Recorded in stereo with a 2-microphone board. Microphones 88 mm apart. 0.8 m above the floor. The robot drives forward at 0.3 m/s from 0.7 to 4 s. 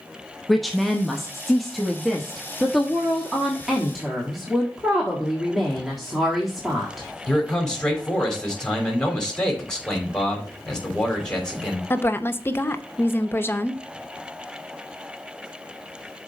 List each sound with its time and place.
0.5 s a woman speaking: centre (ahead or behind), 0.9 m
7.3 s a man speaking: 10° left (ahead or behind), 3 m
11.9 s a woman speaking: 25° left (ahead or behind), 0.7 m